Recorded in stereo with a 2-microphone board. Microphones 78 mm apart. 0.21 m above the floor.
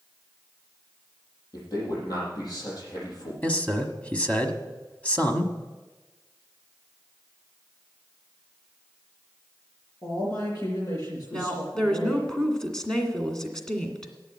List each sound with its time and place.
1.5 s a man speaking: 55° left (ahead or behind), 6.5 m
3.4 s a man speaking: 20° left (ahead or behind), 1.2 m
10.0 s a woman speaking: 50° left (ahead or behind), 4.5 m
11.3 s a woman speaking: 10° left (ahead or behind), 2 m